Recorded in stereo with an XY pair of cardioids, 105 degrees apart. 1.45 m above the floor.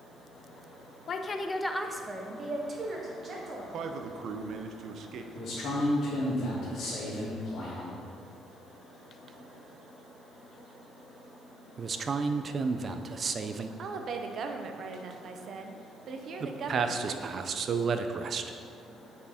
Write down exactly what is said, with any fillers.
Why can't he go to Oxford and be a tutor to gentlemen? Five of the crew managed to escape. He was trying to invent a saving plan. He was trying to invent a saving... I'll obey the government right enough, I said. But if you're the, the government... The past is past, so let it rest.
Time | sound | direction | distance
1.1 | a woman speaking | 55° left | 0.7 m
3.7 | a man speaking | 65° right | 0.7 m
5.3 | a man speaking | 60° left | 2.5 m
11.8 | a man speaking | 40° right | 0.5 m
13.8 | a woman speaking | 55° right | 0.8 m
16.4 | a man speaking | 50° right | 0.6 m